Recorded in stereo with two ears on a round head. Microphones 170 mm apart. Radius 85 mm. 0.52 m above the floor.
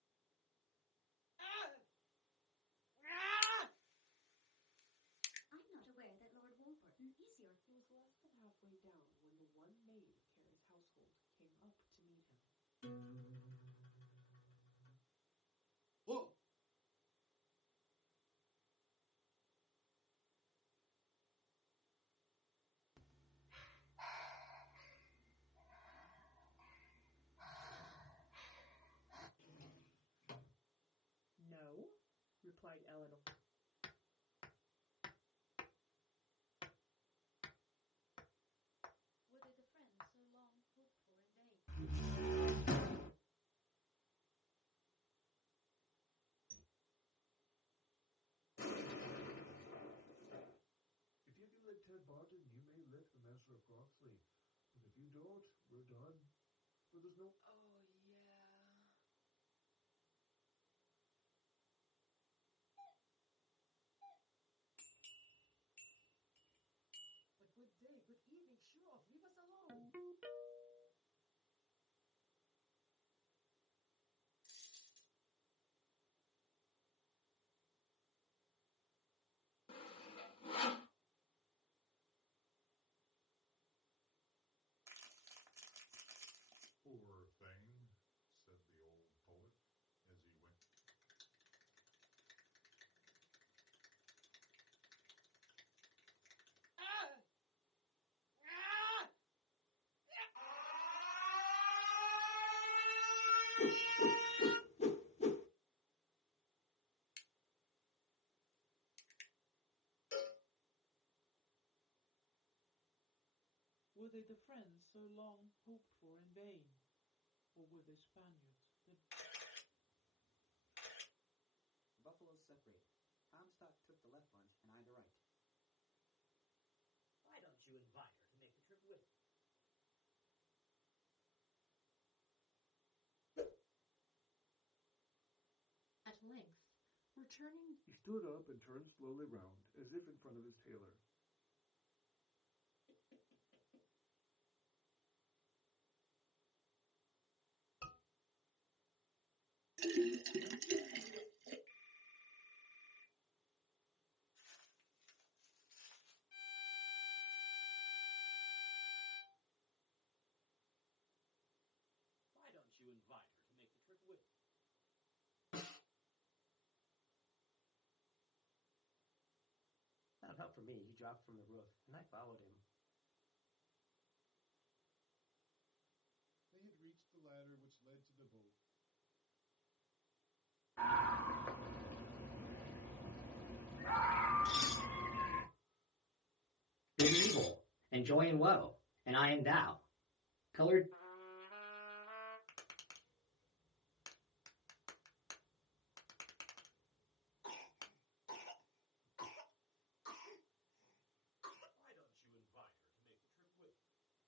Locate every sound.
1.4 s a scream: 35° left (ahead or behind), 2 m; by 3.7 s 25° right (ahead or behind), 0.8 m
3.4 s a crack: 60° left (ahead or behind), 0.6 m
5.5 s a woman speaking: 60° left (ahead or behind), 2.5 m
7.7 s a woman speaking: 30° left (ahead or behind), 1.6 m
12.8 s a guitar: 50° left (ahead or behind), 2.5 m
16.1 s a shout: 5° right (ahead or behind), 0.6 m
23.0 s breathing: 5° right (ahead or behind), 0.9 m
29.4 s a drawer: 45° left (ahead or behind), 0.7 m
31.4 s a woman speaking: 15° left (ahead or behind), 0.7 m
33.3 s hammering: 25° left (ahead or behind), 0.7 m
39.3 s a woman speaking: 50° left (ahead or behind), 1.9 m
41.7 s a door slam: 40° left (ahead or behind), 0.9 m
46.5 s a squeak: 30° right (ahead or behind), 0.7 m
48.6 s an explosion: 65° left (ahead or behind), 2.5 m
51.3 s a man speaking: 50° left (ahead or behind), 2.0 m
57.4 s a woman speaking: 45° left (ahead or behind), 2 m
62.8 s a doorbell: 25° left (ahead or behind), 1.7 m
64.8 s a bell: 5° left (ahead or behind), 1.2 m
67.4 s a woman speaking: 15° right (ahead or behind), 0.9 m
69.7 s a ringtone: 5° right (ahead or behind), 0.6 m
74.4 s a dropped coin: 20° left (ahead or behind), 1.5 m
79.7 s sawing: 30° left (ahead or behind), 0.5 m
84.9 s crumpling: 15° right (ahead or behind), 0.7 m
86.8 s a man speaking: 20° left (ahead or behind), 1.4 m
90.6 s a finger snap: 65° left (ahead or behind), 2 m
96.8 s a scream: 25° right (ahead or behind), 1.1 m
100.3 s an alarm: 40° left (ahead or behind), 2 m
103.6 s a whoosh: 35° left (ahead or behind), 0.7 m
107.2 s a crack: 55° left (ahead or behind), 1.1 m
110.1 s a cowbell: 65° left (ahead or behind), 1.8 m
114.0 s a woman speaking: 35° left (ahead or behind), 1.0 m
119.1 s a camera shutter: 60° left (ahead or behind), 2.5 m
122.0 s a man speaking: 20° left (ahead or behind), 0.7 m
127.2 s a man speaking: 50° left (ahead or behind), 2 m
133.4 s a whoosh: 50° left (ahead or behind), 2 m
136.1 s a woman speaking: 65° left (ahead or behind), 2.5 m
137.9 s a man speaking: 10° left (ahead or behind), 0.6 m
142.9 s knocking: 55° left (ahead or behind), 1.9 m
147.8 s a scream: 55° left (ahead or behind), 2.5 m
149.8 s a splash: 60° right (ahead or behind), 0.6 m
151.7 s a phone ringing: 70° left (ahead or behind), 2.0 m
154.3 s footsteps: 70° left (ahead or behind), 1.6 m; by 156.2 s 25° left (ahead or behind), 0.6 m
156.3 s a violin: 45° left (ahead or behind), 1.3 m
162.3 s a man speaking: 30° left (ahead or behind), 0.9 m
165.5 s a snare drum: 70° left (ahead or behind), 2.5 m
170.2 s a man speaking: 20° left (ahead or behind), 0.7 m
176.5 s a man speaking: 25° right (ahead or behind), 0.8 m
180.8 s a scream: 10° left (ahead or behind), 1.2 m
184.4 s dishes clattering: 75° left (ahead or behind), 1.6 m
187.0 s a man speaking: 50° left (ahead or behind), 1.0 m
190.9 s a trumpet: 30° left (ahead or behind), 1.6 m
192.5 s tapping: 20° left (ahead or behind), 0.8 m
197.4 s a cough: 65° left (ahead or behind), 2 m
201.8 s a man speaking: 30° left (ahead or behind), 2 m